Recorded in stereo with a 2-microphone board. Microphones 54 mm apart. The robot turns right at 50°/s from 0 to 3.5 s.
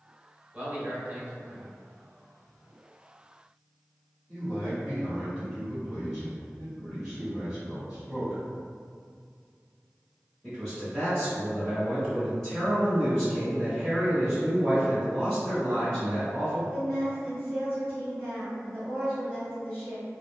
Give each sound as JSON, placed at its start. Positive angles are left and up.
{"t": 0.5, "sound": "a man speaking", "azimuth_deg": -125, "distance_m": 1.0}
{"t": 4.3, "sound": "a man speaking", "side_deg": -10, "distance_m": 1.5}
{"t": 10.4, "sound": "a man speaking", "side_deg": 5, "distance_m": 1.3}
{"t": 16.7, "sound": "a woman speaking", "side_deg": -20, "distance_m": 1.7}